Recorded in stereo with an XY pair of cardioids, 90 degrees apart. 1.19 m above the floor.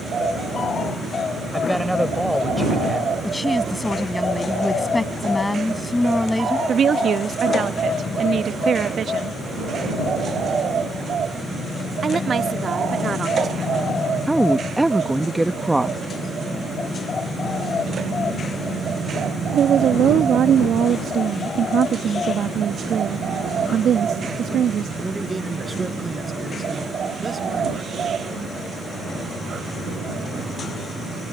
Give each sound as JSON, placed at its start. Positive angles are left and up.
{"t": 1.5, "sound": "a man speaking", "azimuth_deg": 0}
{"t": 3.2, "sound": "a woman speaking", "azimuth_deg": 15}
{"t": 6.7, "sound": "a woman speaking", "azimuth_deg": -55}
{"t": 12.0, "sound": "a woman speaking", "azimuth_deg": -40}
{"t": 14.3, "sound": "a woman speaking", "azimuth_deg": -10}
{"t": 19.5, "sound": "a woman speaking", "azimuth_deg": -65}
{"t": 25.0, "sound": "a man speaking", "azimuth_deg": -25}